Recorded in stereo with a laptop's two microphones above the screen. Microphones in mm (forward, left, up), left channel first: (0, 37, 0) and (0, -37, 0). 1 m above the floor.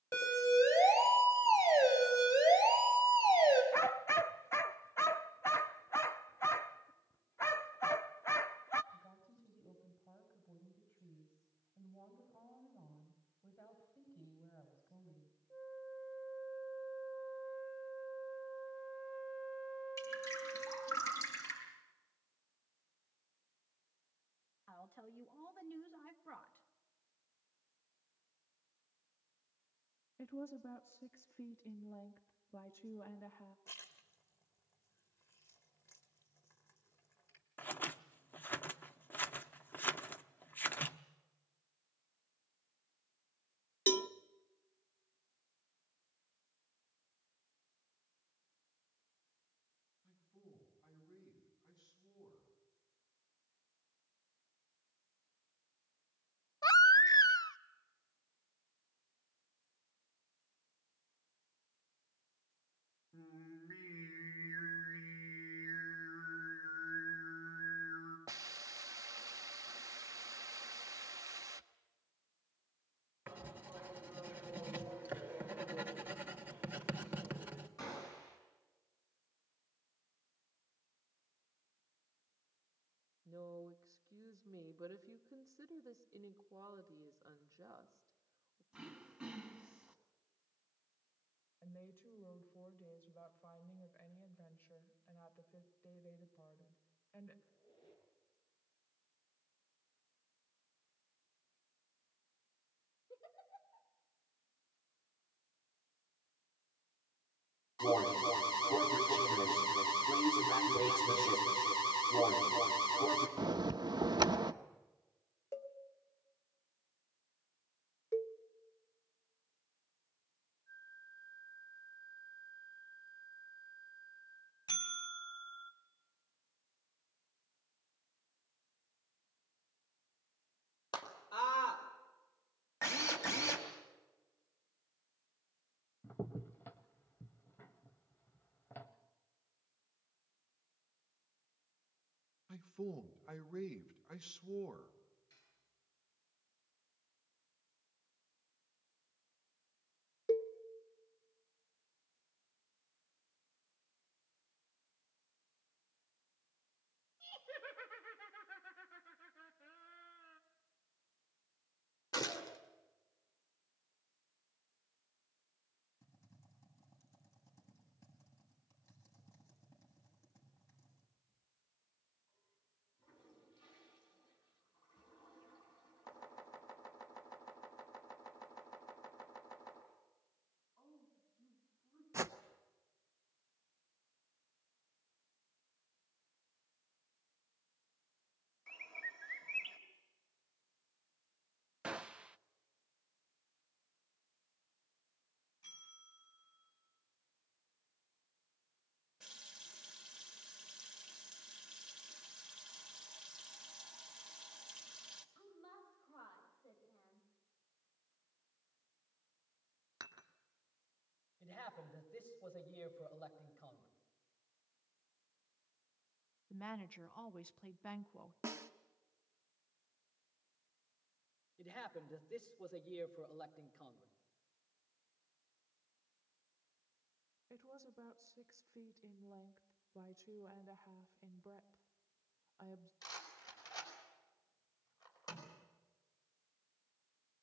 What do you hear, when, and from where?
0.1 s a siren: 35° left (ahead or behind), 5 m; by 3.6 s 75° left (ahead or behind), 4 m
3.7 s a dog barking: 35° left (ahead or behind), 0.6 m
8.9 s a woman speaking: 30° left (ahead or behind), 7 m
15.5 s a flute: 10° left (ahead or behind), 1.8 m
20.0 s dripping: 45° left (ahead or behind), 8.5 m
24.7 s a woman speaking: 25° left (ahead or behind), 1.2 m
30.2 s a woman speaking: 30° left (ahead or behind), 1.4 m
33.7 s a splash: 35° left (ahead or behind), 1.3 m
37.6 s scissors: 25° left (ahead or behind), 0.8 m
43.9 s a cowbell: 30° left (ahead or behind), 0.6 m
50.0 s a man speaking: 60° left (ahead or behind), 9 m
56.6 s a baby crying: 60° left (ahead or behind), 0.5 m
63.1 s singing: 90° left, 2 m
68.3 s a hiss: 50° right (ahead or behind), 0.8 m
73.3 s writing: 25° right (ahead or behind), 2.5 m
77.8 s a gunshot: 55° left (ahead or behind), 7 m
83.2 s a woman speaking: 50° right (ahead or behind), 1.7 m
88.7 s throat clearing: 10° right (ahead or behind), 1.5 m
91.6 s a woman speaking: 25° left (ahead or behind), 3.5 m
97.4 s a squeak: 75° left (ahead or behind), 6 m
103.1 s a giggle: 75° left (ahead or behind), 2.5 m
107.8 s an alarm: 75° left (ahead or behind), 3 m
113.4 s a bell: 70° right (ahead or behind), 0.8 m
115.5 s a cowbell: 35° left (ahead or behind), 2.0 m
118.1 s a cowbell: 35° left (ahead or behind), 1.5 m
120.7 s a flute: 40° left (ahead or behind), 6 m
124.7 s a bell: 70° left (ahead or behind), 1.7 m
130.9 s a scream: 80° left, 5 m
132.8 s a drill: 40° left (ahead or behind), 2.5 m
136.0 s a crack: 30° left (ahead or behind), 1.3 m
142.5 s a man speaking: 10° right (ahead or behind), 1.7 m
145.3 s cutlery clinking: 55° left (ahead or behind), 9.5 m
150.3 s a cowbell: 60° left (ahead or behind), 1.2 m
157.2 s laughter: 15° left (ahead or behind), 1.1 m
162.1 s a gunshot: 60° left (ahead or behind), 2.5 m
166.0 s typing on a keyboard: 45° left (ahead or behind), 8 m
171.1 s a toilet flushing: 80° left, 6.5 m
176.1 s chopping: 60° left (ahead or behind), 6 m
180.8 s a woman speaking: 65° left (ahead or behind), 10 m
182.1 s a whoosh: 40° right (ahead or behind), 0.8 m
188.7 s a bird: 10° left (ahead or behind), 3.5 m
191.8 s a gunshot: 15° right (ahead or behind), 0.6 m
195.6 s a bell: 70° left (ahead or behind), 9.5 m
199.2 s a running tap: 10° right (ahead or behind), 2.5 m
205.3 s a woman speaking: 85° left, 5 m
210.0 s dishes clattering: 55° right (ahead or behind), 1.3 m
211.4 s a man speaking: 25° left (ahead or behind), 5.5 m
216.5 s a woman speaking: 15° left (ahead or behind), 0.6 m
218.4 s a snare drum: 40° right (ahead or behind), 1.1 m
221.6 s a man speaking: 10° left (ahead or behind), 3 m
227.5 s a woman speaking: 40° right (ahead or behind), 1.0 m
233.0 s a rattle: 60° left (ahead or behind), 5 m